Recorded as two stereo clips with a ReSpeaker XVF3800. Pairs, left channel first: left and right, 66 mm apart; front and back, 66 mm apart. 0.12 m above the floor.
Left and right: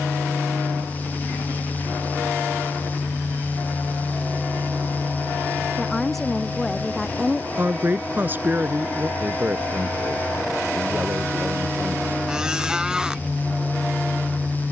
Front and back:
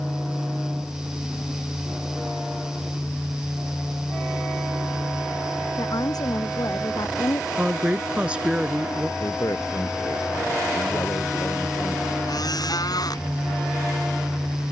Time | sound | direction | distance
5.8 | a woman speaking | straight ahead | ?
7.6 | a woman speaking | 120° right | ?
9.2 | a man speaking | 30° right | ?
12.3 | a squeak | 10° right | ?